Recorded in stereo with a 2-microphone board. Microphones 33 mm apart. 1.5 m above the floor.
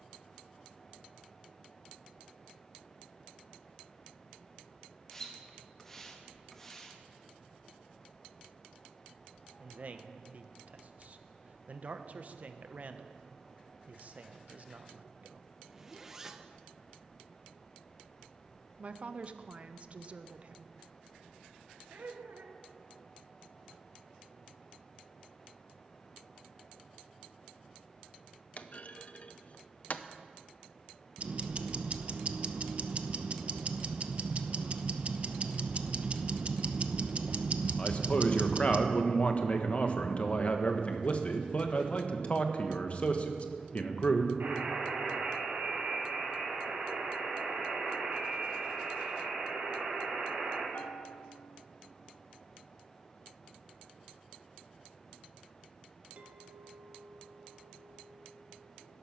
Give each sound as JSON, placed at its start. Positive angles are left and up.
{"t": 5.1, "sound": "a splash", "side_deg": 15, "distance_m": 1.3}
{"t": 9.6, "sound": "a man speaking", "side_deg": -50, "distance_m": 0.9}
{"t": 15.6, "sound": "a zipper", "side_deg": -15, "distance_m": 0.7}
{"t": 18.8, "sound": "a woman speaking", "side_deg": -40, "distance_m": 0.7}
{"t": 21.9, "sound": "laughter", "side_deg": -60, "distance_m": 1.6}
{"t": 28.6, "sound": "a clunk", "side_deg": 45, "distance_m": 0.6}
{"t": 31.2, "sound": "ticking", "side_deg": -40, "distance_m": 0.7}
{"t": 37.8, "sound": "a man speaking", "side_deg": 40, "distance_m": 1.2}
{"t": 44.4, "sound": "a buzzer", "side_deg": -70, "distance_m": 6.0}
{"t": 50.7, "sound": "a bell", "side_deg": 75, "distance_m": 0.9}
{"t": 56.2, "sound": "a clink", "side_deg": -50, "distance_m": 1.4}